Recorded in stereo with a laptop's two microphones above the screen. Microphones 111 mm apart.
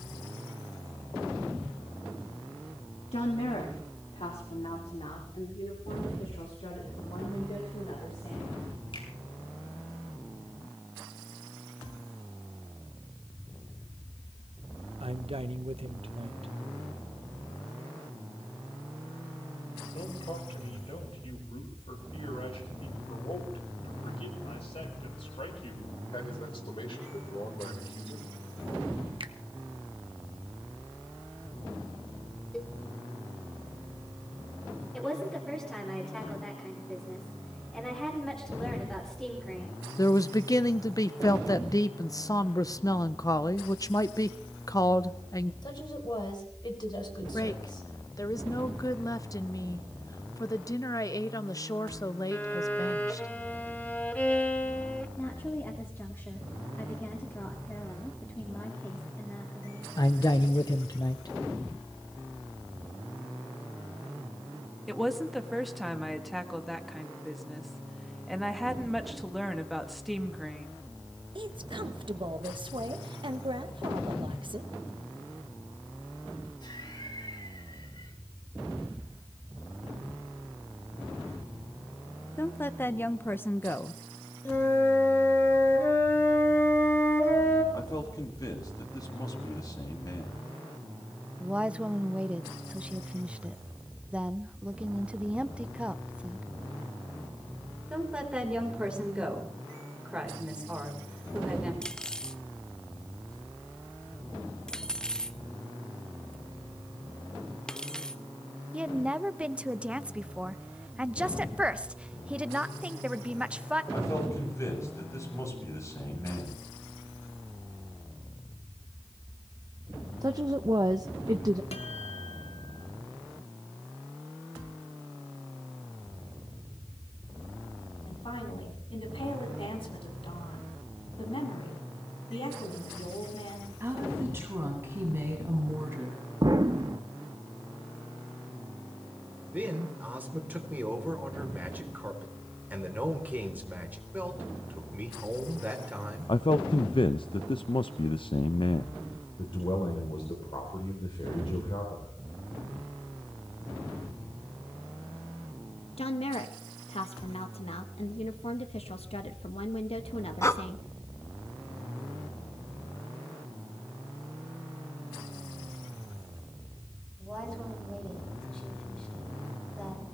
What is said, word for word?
John Merrick passed from mouth to mouth, and the uniformed official strutted from one window to another, saying, I'm dining with him tonight. Sometimes, don't you root for fear I should be provoked to forget my scent and strike you? Had his exclamation been drawn by the human? It wasn't the first time I had tackled that kind of business, and I hadn't much to learn about steam cranes. There was beginning to be felt that deep and somber melancholy, which might be called... Ang- Such as it was, it did us good service. There is no good left in me, for the dinner I ate on the shore so late has vanished. Naturally, at this juncture, I began to draw a parallel between my case and that of him. I'm dining with him tonight. It wasn't the first time I had tackled that kind of business, and I hadn't much to learn about steam crane. It's comfortable this way, and Grandfather likes it. Don't let that young person go. I felt convinced that this must be the same man. The wise woman waited till she had finished it. Then, looking into the empty cup, said, Don't let that young person go, cried Miss Hart, who had emptied. He had never been to a dance before, and just at first, he did not think there would be much fun. I felt convinced that this must be the same man. Such as it was, it did... Finally, in the pale advancement of dawn, the memory, the echo of the old man. Out of the trunk, he made a mortar. Then Ozma took me over on her magic carpet, and the Gnome King's magic belt took me home that time. I felt convinced that this must be the same man. The dwelling was the property of the fairy Jocapa. John Merrick passed from mouth to mouth, and the uniformed official strutted from one window to another, saying, The wise woman waited until she had finished it. Then,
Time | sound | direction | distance
3.1 | a woman speaking | 70° left (ahead or behind) | 2 m
8.9 | a finger snap | 55° left (ahead or behind) | 8 m
15.0 | a man speaking | 65° right (ahead or behind) | 0.9 m
19.9 | a man speaking | 65° left (ahead or behind) | 5.5 m
26.1 | a man speaking | 55° left (ahead or behind) | 4.5 m
29.2 | a finger snap | 50° right (ahead or behind) | 1.2 m
32.5 | a cowbell | 5° left (ahead or behind) | 0.6 m
34.9 | a woman speaking | 5° left (ahead or behind) | 3.5 m
40.0 | a man speaking | 35° left (ahead or behind) | 0.7 m
45.6 | a woman speaking | 45° left (ahead or behind) | 4 m
47.3 | a woman speaking | 35° left (ahead or behind) | 0.6 m
52.3 | a violin | 15° left (ahead or behind) | 1.3 m
55.2 | a woman speaking | 20° left (ahead or behind) | 2.5 m
60.0 | a man speaking | 40° left (ahead or behind) | 0.9 m
64.9 | a woman speaking | centre (ahead or behind) | 1.3 m
71.3 | a woman speaking | 50° right (ahead or behind) | 1.2 m
76.6 | laughter | 45° left (ahead or behind) | 7.5 m
82.4 | a woman speaking | 20° left (ahead or behind) | 0.9 m
84.5 | a flute | 25° left (ahead or behind) | 3 m
87.7 | a man speaking | 35° left (ahead or behind) | 2.5 m
91.4 | a woman speaking | 10° right (ahead or behind) | 0.5 m
97.9 | a woman speaking | 10° right (ahead or behind) | 4.5 m
101.8 | cutlery clinking | 5° left (ahead or behind) | 0.5 m
108.7 | a woman speaking | 10° right (ahead or behind) | 0.6 m
113.9 | a man speaking | 30° left (ahead or behind) | 8.5 m
120.2 | a woman speaking | 35° right (ahead or behind) | 0.6 m
121.7 | a guitar | 75° left (ahead or behind) | 1.5 m
128.1 | a woman speaking | 60° left (ahead or behind) | 7.5 m
133.8 | a woman speaking | 25° right (ahead or behind) | 6.5 m
136.4 | an explosion | 40° right (ahead or behind) | 0.6 m
139.5 | a man speaking | 15° right (ahead or behind) | 3.5 m
146.3 | a man speaking | 55° left (ahead or behind) | 0.5 m
149.4 | a man speaking | 50° left (ahead or behind) | 3.5 m
156.0 | a woman speaking | 70° left (ahead or behind) | 1.2 m
160.4 | breathing | 25° left (ahead or behind) | 0.8 m
167.2 | a woman speaking | 10° left (ahead or behind) | 8 m